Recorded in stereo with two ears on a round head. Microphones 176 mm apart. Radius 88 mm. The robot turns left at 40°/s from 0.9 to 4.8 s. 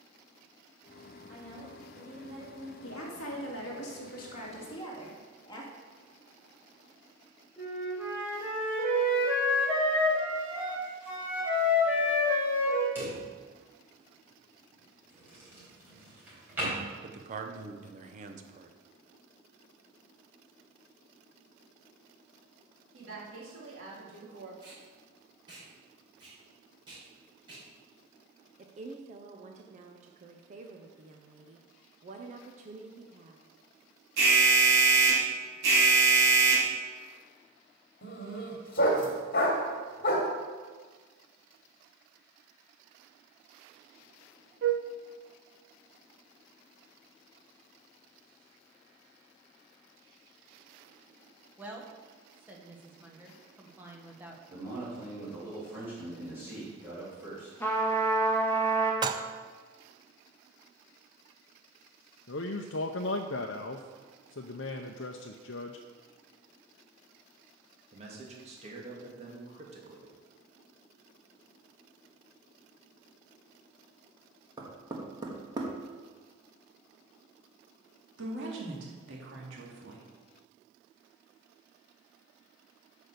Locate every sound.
1.3 s a woman speaking: 15° left, 4.5 m; by 2.7 s 40° right, 4.5 m
2.8 s a woman speaking: 100° left, 2 m; by 5.7 s 25° left, 2 m
7.6 s a flute: 10° right (ahead or behind), 3 m
12.9 s a drawer: 10° right (ahead or behind), 4 m
17.0 s a man speaking: 40° right (ahead or behind), 1.0 m
22.9 s a woman speaking: 70° right (ahead or behind), 3.5 m
24.6 s tape being pulled: 25° right (ahead or behind), 4 m
28.6 s a woman speaking: 35° right (ahead or behind), 0.7 m
34.2 s an alarm: 55° right (ahead or behind), 3 m
38.0 s a dog barking: 45° left (ahead or behind), 1.6 m
44.6 s a flute: 60° right (ahead or behind), 0.5 m
51.6 s a woman speaking: 10° right (ahead or behind), 1.5 m
54.5 s a man speaking: 10° right (ahead or behind), 3 m
57.6 s a trumpet: 10° left (ahead or behind), 1.4 m
59.0 s dishes clattering: 20° right (ahead or behind), 0.5 m
62.3 s a man speaking: 65° left (ahead or behind), 0.5 m
67.9 s a man speaking: 35° right (ahead or behind), 2 m
74.6 s knocking: 20° right (ahead or behind), 1.3 m
78.2 s a woman speaking: 65° right (ahead or behind), 2.5 m